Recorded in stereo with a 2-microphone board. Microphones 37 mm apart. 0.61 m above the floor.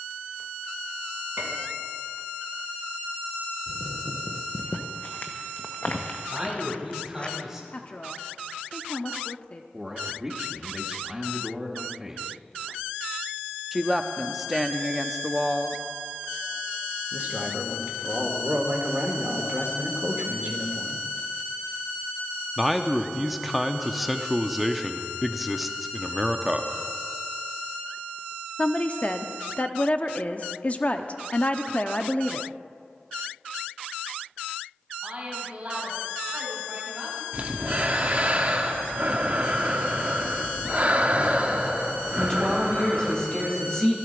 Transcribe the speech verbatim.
I will be kindness. After all, think how much work they've. For as it reached me, they slammed the door in my face. She left them standing against the wall. This driver looked for all the world like a ragdoll dressed in a coachman's uniform. Neither of these kinds of centralization exists in America. Somebody said that whatever is, is right, and I declare I believe it. I am glad of it. I will break him up. For twelve years he scarce had seen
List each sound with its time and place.
1.4 s a piano: 85° right, 2 m
3.7 s footsteps: 70° left (ahead or behind), 2 m; by 7.3 s 30° left (ahead or behind), 1.7 m
6.3 s a man speaking: 15° right (ahead or behind), 4 m
7.7 s a woman speaking: 35° left (ahead or behind), 0.9 m
9.7 s a man speaking: 15° right (ahead or behind), 1.2 m
13.7 s a woman speaking: 5° right (ahead or behind), 0.7 m
17.1 s a man speaking: 50° right (ahead or behind), 1.5 m
22.6 s a man speaking: 5° right (ahead or behind), 0.7 m
28.6 s a woman speaking: 35° left (ahead or behind), 0.7 m
35.0 s a woman speaking: 45° right (ahead or behind), 5 m
37.3 s breathing: 40° right (ahead or behind), 1.1 m
42.1 s a man speaking: 20° left (ahead or behind), 4 m